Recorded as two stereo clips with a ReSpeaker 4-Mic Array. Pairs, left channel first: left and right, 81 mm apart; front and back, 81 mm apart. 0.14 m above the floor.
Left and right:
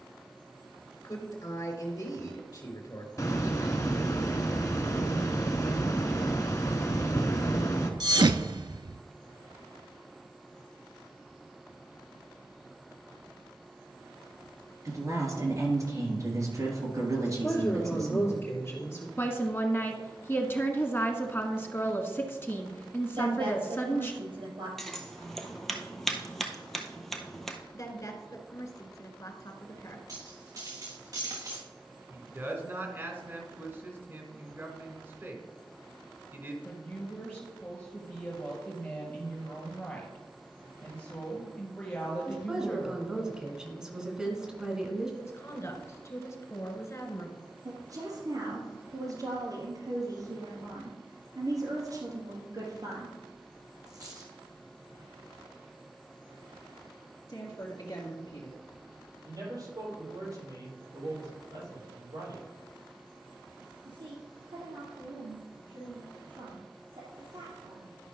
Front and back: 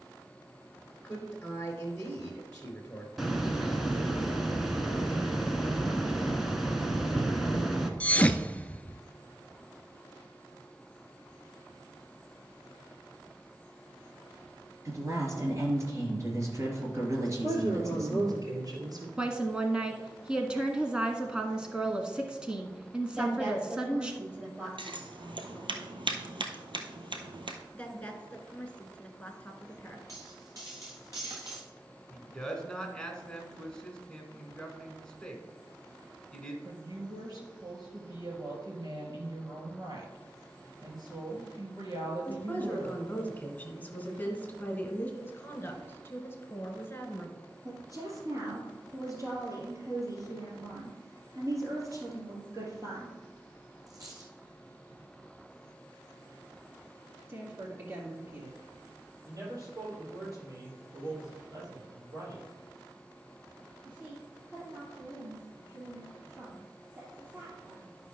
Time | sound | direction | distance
1.0 | a man speaking | 70° left | 2 m
3.2 | a hiss | 95° left | 1.1 m
8.0 | a thud | 70° right | 0.5 m
14.8 | a man speaking | 135° right | 3 m
17.2 | a woman speaking | 145° left | 3 m
19.2 | a woman speaking | 115° left | 1.3 m
23.1 | a woman speaking | 100° right | 4.5 m
24.8 | scissors | 175° left | 1.3 m
27.7 | a woman speaking | 70° left | 1.7 m
30.1 | a dropped coin | 135° right | 3.5 m
32.1 | a man speaking | 70° right | 1.7 m
36.6 | a woman speaking | 160° left | 3.5 m
42.2 | a woman speaking | 20° right | 1.5 m
45.2 | a woman speaking | 50° left | 1.4 m
47.6 | a woman speaking | 130° right | 3 m
53.9 | a dropped coin | 135° right | 2 m
57.3 | a woman speaking | 130° left | 2 m
59.3 | a man speaking | 130° right | 4.5 m
63.9 | a woman speaking | 115° right | 3 m